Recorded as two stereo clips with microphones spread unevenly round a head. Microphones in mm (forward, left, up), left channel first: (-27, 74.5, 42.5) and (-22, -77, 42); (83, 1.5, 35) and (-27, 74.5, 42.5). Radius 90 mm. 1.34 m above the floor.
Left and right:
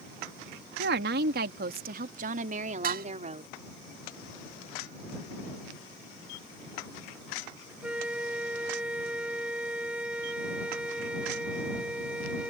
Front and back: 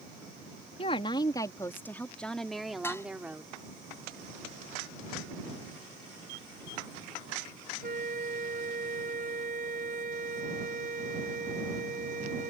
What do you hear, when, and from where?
0.8 s a woman speaking: 90° right; by 3.5 s 135° right
2.8 s dishes clattering: 110° right
7.8 s a flute: 170° right